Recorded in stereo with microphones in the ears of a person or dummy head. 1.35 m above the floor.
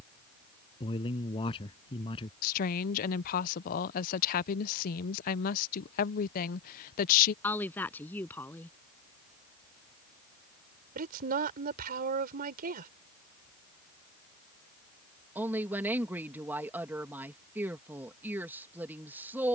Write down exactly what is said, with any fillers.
Boiling water, he muttered. Strange and impossible as such happiness seems, I must do everything that she... I'll leave that to you, Polly. But it's not in the power of my gift. Only when angry do I utter my fearful, ear-splitting, soul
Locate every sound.
0.8 s a man speaking: 30° left (ahead or behind)
2.4 s a woman speaking: 55° left (ahead or behind)
7.4 s a woman speaking: 15° left (ahead or behind)
10.9 s a woman speaking: 50° right (ahead or behind)
15.3 s a woman speaking: 10° right (ahead or behind)